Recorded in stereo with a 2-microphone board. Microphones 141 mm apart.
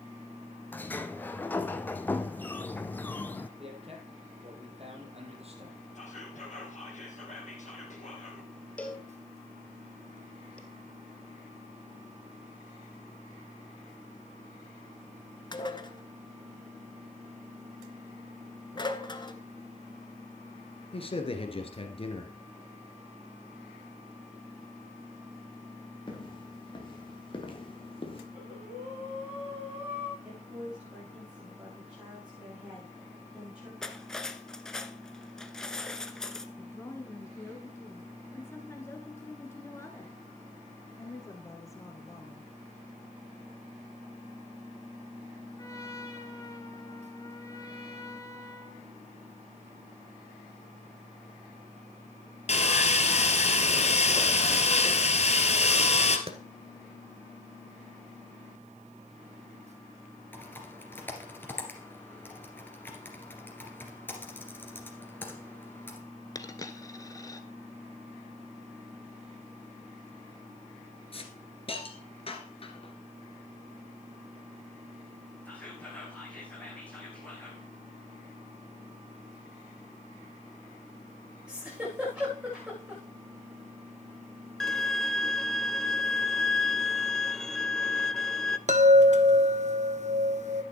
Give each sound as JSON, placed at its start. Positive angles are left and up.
{"t": 0.7, "sound": "a sliding door", "side_deg": 15, "distance_m": 0.8}
{"t": 3.6, "sound": "a man speaking", "side_deg": -45, "distance_m": 3.5}
{"t": 6.0, "sound": "whispering", "side_deg": 55, "distance_m": 3.0}
{"t": 8.8, "sound": "a cowbell", "side_deg": 10, "distance_m": 1.6}
{"t": 15.5, "sound": "dishes clattering", "side_deg": 35, "distance_m": 1.0}
{"t": 20.9, "sound": "a man speaking", "side_deg": 45, "distance_m": 2.0}
{"t": 26.1, "sound": "footsteps", "side_deg": 35, "distance_m": 4.5}
{"t": 28.3, "sound": "breathing", "side_deg": -15, "distance_m": 8.5}
{"t": 30.2, "sound": "a woman speaking", "side_deg": -5, "distance_m": 8.0}
{"t": 33.8, "sound": "cutlery clinking", "side_deg": 5, "distance_m": 1.0}
{"t": 36.6, "sound": "a woman speaking", "side_deg": 20, "distance_m": 1.3}
{"t": 41.0, "sound": "a woman speaking", "side_deg": 25, "distance_m": 2.5}
{"t": 45.6, "sound": "a trumpet", "side_deg": 25, "distance_m": 2.0}
{"t": 52.5, "sound": "sawing", "side_deg": 50, "distance_m": 1.5}
{"t": 56.3, "sound": "a clap", "side_deg": -45, "distance_m": 1.4}
{"t": 60.3, "sound": "typing on a keyboard", "side_deg": 15, "distance_m": 2.5}
{"t": 66.3, "sound": "a dropped coin", "side_deg": 25, "distance_m": 0.9}
{"t": 71.1, "sound": "a hiss", "side_deg": 45, "distance_m": 1.7}
{"t": 75.5, "sound": "whispering", "side_deg": 10, "distance_m": 7.5}
{"t": 81.5, "sound": "a giggle", "side_deg": -5, "distance_m": 9.5}
{"t": 84.6, "sound": "a violin", "side_deg": 5, "distance_m": 0.6}
{"t": 88.7, "sound": "a chime", "side_deg": -60, "distance_m": 0.8}